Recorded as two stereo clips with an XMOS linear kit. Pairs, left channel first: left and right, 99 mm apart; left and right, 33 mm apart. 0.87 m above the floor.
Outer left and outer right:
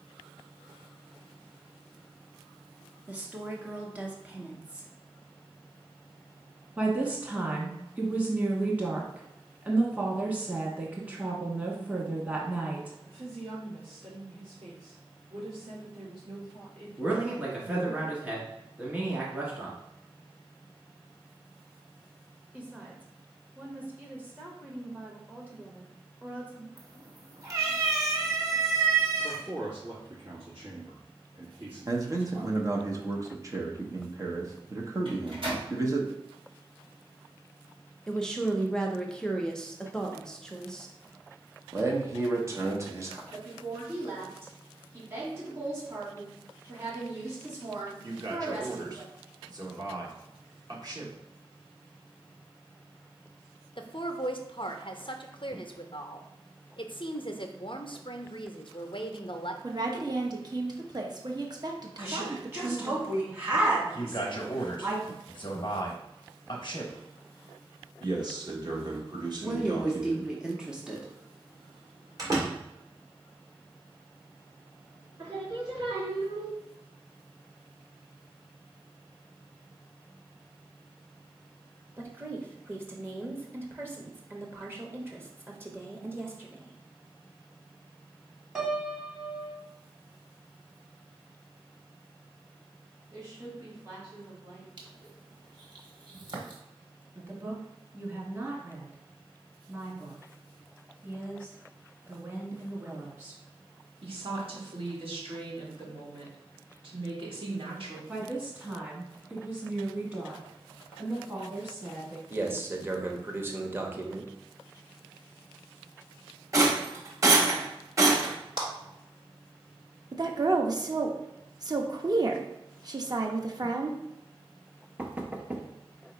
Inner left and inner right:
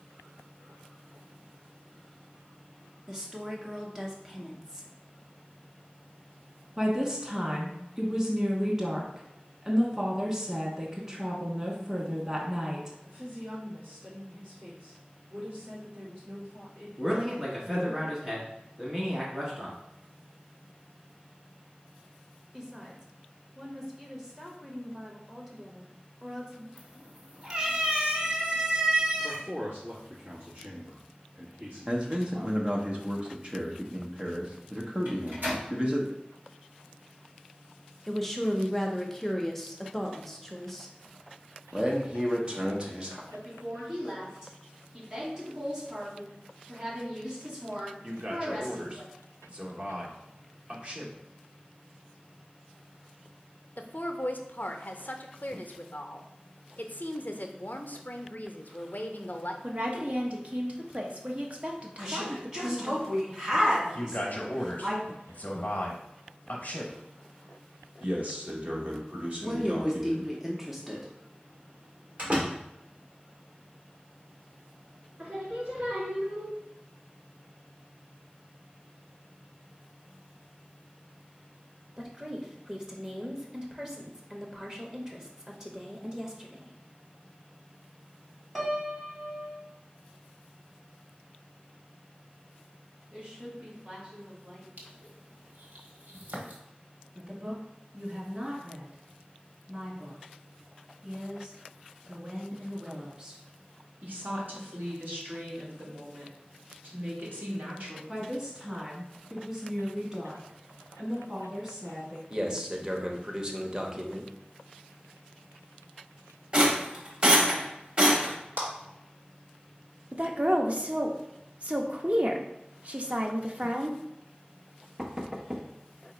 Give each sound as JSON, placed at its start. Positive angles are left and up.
{"t": 3.1, "sound": "a woman speaking", "side_deg": -15, "distance_m": 0.8}
{"t": 6.8, "sound": "a woman speaking", "side_deg": -15, "distance_m": 1.1}
{"t": 13.0, "sound": "a woman speaking", "side_deg": -60, "distance_m": 2.5}
{"t": 17.0, "sound": "a man speaking", "side_deg": -15, "distance_m": 1.7}
{"t": 22.5, "sound": "a woman speaking", "side_deg": -20, "distance_m": 1.0}
{"t": 26.8, "sound": "a cat meowing", "side_deg": -35, "distance_m": 1.4}
{"t": 29.2, "sound": "a man speaking", "side_deg": -65, "distance_m": 1.9}
{"t": 31.9, "sound": "a man speaking", "side_deg": -35, "distance_m": 0.8}
{"t": 35.0, "sound": "a microwave", "side_deg": -70, "distance_m": 2.5}
{"t": 38.1, "sound": "a woman speaking", "side_deg": 5, "distance_m": 0.7}
{"t": 41.7, "sound": "a man speaking", "side_deg": -30, "distance_m": 0.9}
{"t": 43.3, "sound": "a woman speaking", "side_deg": -25, "distance_m": 2.5}
{"t": 48.0, "sound": "a man speaking", "side_deg": -40, "distance_m": 1.1}
{"t": 53.8, "sound": "a woman speaking", "side_deg": 60, "distance_m": 0.6}
{"t": 59.6, "sound": "a woman speaking", "side_deg": -45, "distance_m": 0.9}
{"t": 62.0, "sound": "a woman speaking", "side_deg": -25, "distance_m": 1.9}
{"t": 64.0, "sound": "a man speaking", "side_deg": 50, "distance_m": 0.9}
{"t": 68.0, "sound": "a man speaking", "side_deg": -45, "distance_m": 1.4}
{"t": 69.4, "sound": "a woman speaking", "side_deg": -5, "distance_m": 0.8}
{"t": 72.2, "sound": "a door slam", "side_deg": -40, "distance_m": 1.8}
{"t": 75.2, "sound": "singing", "side_deg": -45, "distance_m": 2.0}
{"t": 82.0, "sound": "a woman speaking", "side_deg": -25, "distance_m": 0.7}
{"t": 88.5, "sound": "a piano", "side_deg": -5, "distance_m": 1.1}
{"t": 93.1, "sound": "a woman speaking", "side_deg": -35, "distance_m": 2.0}
{"t": 94.8, "sound": "crushing", "side_deg": -55, "distance_m": 1.2}
{"t": 97.2, "sound": "a woman speaking", "side_deg": -30, "distance_m": 1.9}
{"t": 104.0, "sound": "a woman speaking", "side_deg": -65, "distance_m": 1.8}
{"t": 108.1, "sound": "a woman speaking", "side_deg": -20, "distance_m": 1.7}
{"t": 112.3, "sound": "a man speaking", "side_deg": -25, "distance_m": 0.7}
{"t": 116.5, "sound": "a rattle", "side_deg": -35, "distance_m": 1.2}
{"t": 118.6, "sound": "a clap", "side_deg": -70, "distance_m": 1.7}
{"t": 120.1, "sound": "a woman speaking", "side_deg": -45, "distance_m": 0.7}
{"t": 125.0, "sound": "knocking", "side_deg": -15, "distance_m": 0.6}